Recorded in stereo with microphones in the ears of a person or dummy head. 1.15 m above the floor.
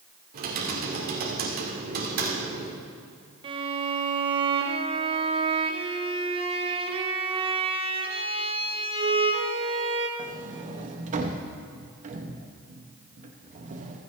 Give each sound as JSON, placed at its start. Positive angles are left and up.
{"t": 0.3, "sound": "typing on a keyboard", "side_deg": -50, "distance_m": 1.9}
{"t": 3.4, "sound": "a violin", "side_deg": -30, "distance_m": 1.0}
{"t": 10.2, "sound": "a sliding door", "side_deg": -40, "distance_m": 1.1}